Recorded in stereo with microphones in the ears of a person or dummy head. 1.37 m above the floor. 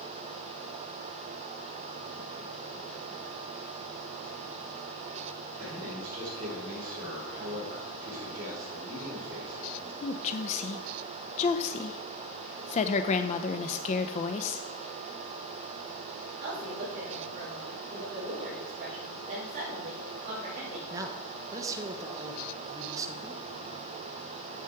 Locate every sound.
5.5 s a man speaking: 25° right (ahead or behind), 3.5 m
10.0 s a woman speaking: 40° left (ahead or behind), 0.6 m
16.4 s a woman speaking: 35° right (ahead or behind), 3.5 m
20.9 s a man speaking: 20° right (ahead or behind), 1.3 m